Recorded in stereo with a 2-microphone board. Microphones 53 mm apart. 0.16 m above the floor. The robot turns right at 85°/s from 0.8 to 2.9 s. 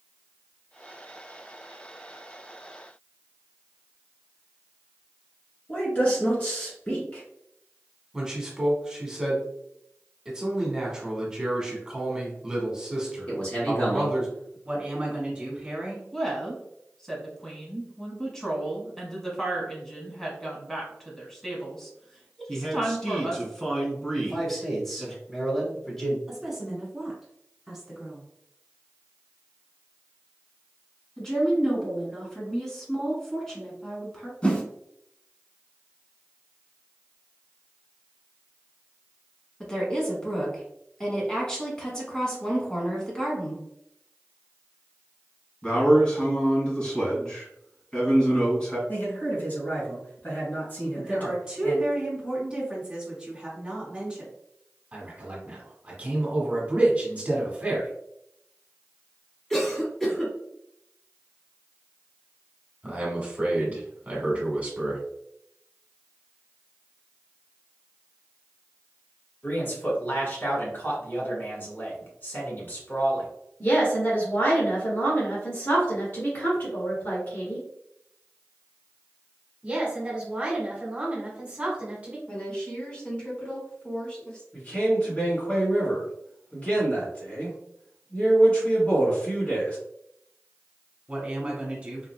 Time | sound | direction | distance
5.7 | a woman speaking | 30° left (ahead or behind) | 1.6 m
8.1 | a man speaking | 10° right (ahead or behind) | 1.0 m
13.3 | a man speaking | 25° left (ahead or behind) | 1.7 m
14.7 | a woman speaking | 20° right (ahead or behind) | 1.8 m
16.1 | a woman speaking | 10° left (ahead or behind) | 1.2 m
22.5 | a man speaking | 10° left (ahead or behind) | 1.4 m
24.1 | a man speaking | 10° left (ahead or behind) | 1.1 m
26.3 | a woman speaking | 5° right (ahead or behind) | 1.5 m
31.2 | a woman speaking | 10° left (ahead or behind) | 1.5 m
34.4 | a whoosh | 25° left (ahead or behind) | 0.7 m
39.6 | a woman speaking | 15° left (ahead or behind) | 1.2 m
45.6 | a man speaking | 20° left (ahead or behind) | 1.8 m
48.9 | a man speaking | 40° left (ahead or behind) | 1.9 m
51.0 | a woman speaking | 15° right (ahead or behind) | 1.7 m
54.9 | a man speaking | 25° right (ahead or behind) | 1.5 m
59.5 | a cough | 10° left (ahead or behind) | 1.4 m
62.8 | a man speaking | 25° right (ahead or behind) | 1.1 m
69.4 | a man speaking | 40° left (ahead or behind) | 1.5 m
73.6 | a woman speaking | 45° left (ahead or behind) | 1.7 m
79.6 | a woman speaking | 20° right (ahead or behind) | 1.2 m
82.3 | a woman speaking | 20° left (ahead or behind) | 1.4 m
84.5 | a man speaking | 30° left (ahead or behind) | 1.8 m
91.1 | a woman speaking | 20° right (ahead or behind) | 1.1 m